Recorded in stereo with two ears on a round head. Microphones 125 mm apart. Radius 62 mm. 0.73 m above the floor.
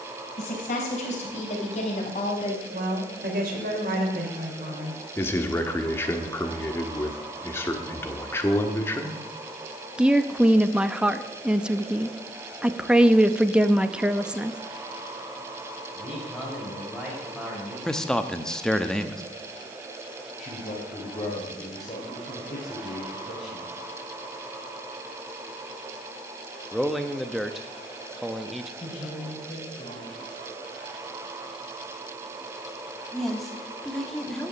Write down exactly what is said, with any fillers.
A success which was to be the beginning of all good. Well, I guess you got it right up in here, Mama. Is his recreation permeated with a certain intellectual ambition? Dear queen of my heart, answered he, I pray you to forgive my carelessness. We come in the light of our new... Chris stopped and stared at Amos. She dropped to the ground, looking slightly transfixedly at the questioner. Rolling in the dirt, calling each... Yes, but I can't help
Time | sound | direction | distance
0.4 | a woman speaking | 55° left (ahead or behind) | 5 m
2.7 | a woman speaking | 70° right (ahead or behind) | 3.5 m
5.2 | a man speaking | 15° left (ahead or behind) | 1.3 m
10.0 | a woman speaking | 5° right (ahead or behind) | 0.5 m
15.9 | a man speaking | 5° left (ahead or behind) | 3 m
17.9 | a man speaking | 5° left (ahead or behind) | 0.8 m
20.4 | a man speaking | 45° left (ahead or behind) | 3.5 m
26.7 | a man speaking | centre (ahead or behind) | 0.8 m
28.8 | a man speaking | 35° left (ahead or behind) | 5 m
33.1 | a woman speaking | centre (ahead or behind) | 1.8 m